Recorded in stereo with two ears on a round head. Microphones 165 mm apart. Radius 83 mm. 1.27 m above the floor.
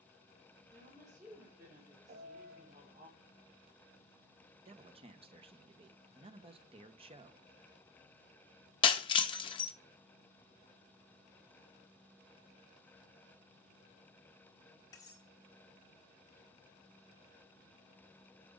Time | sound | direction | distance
0.7 | a woman speaking | 25° right (ahead or behind) | 5 m
2.1 | a piano | 40° right (ahead or behind) | 4 m
4.7 | a man speaking | 30° right (ahead or behind) | 0.9 m
8.8 | breaking glass | 25° left (ahead or behind) | 0.6 m
14.9 | cutlery clinking | 20° left (ahead or behind) | 1.4 m